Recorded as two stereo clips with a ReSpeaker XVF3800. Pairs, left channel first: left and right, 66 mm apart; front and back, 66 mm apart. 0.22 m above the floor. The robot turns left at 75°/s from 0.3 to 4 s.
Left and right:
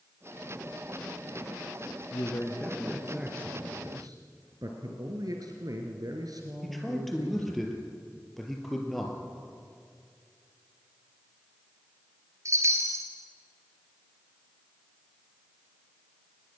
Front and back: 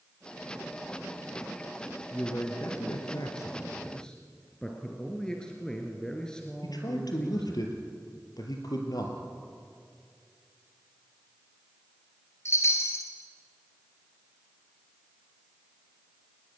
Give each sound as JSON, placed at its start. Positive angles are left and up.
{"t": 2.1, "sound": "a man speaking", "azimuth_deg": 60, "distance_m": 3.0}
{"t": 6.6, "sound": "a man speaking", "azimuth_deg": 0, "distance_m": 4.5}
{"t": 12.4, "sound": "a chime", "azimuth_deg": -45, "distance_m": 3.0}